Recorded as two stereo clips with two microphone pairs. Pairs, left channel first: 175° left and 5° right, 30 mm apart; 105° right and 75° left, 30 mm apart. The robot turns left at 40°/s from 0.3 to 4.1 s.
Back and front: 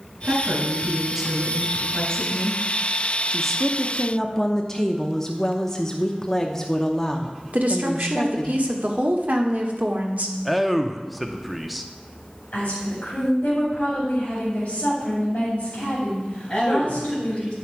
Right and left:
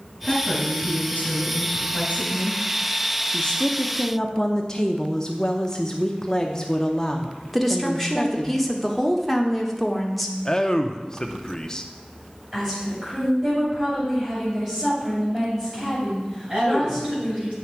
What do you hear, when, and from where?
0.2 s a woman speaking: 55° right, 3 m; by 2.6 s 150° right, 3 m
3.3 s a woman speaking: 120° right, 0.7 m; by 8.5 s 150° right, 0.7 m
7.5 s a woman speaking: 15° right, 1.2 m
10.4 s a man speaking: 110° right, 0.7 m
12.5 s a woman speaking: 135° left, 3 m
16.5 s a man speaking: 110° left, 4 m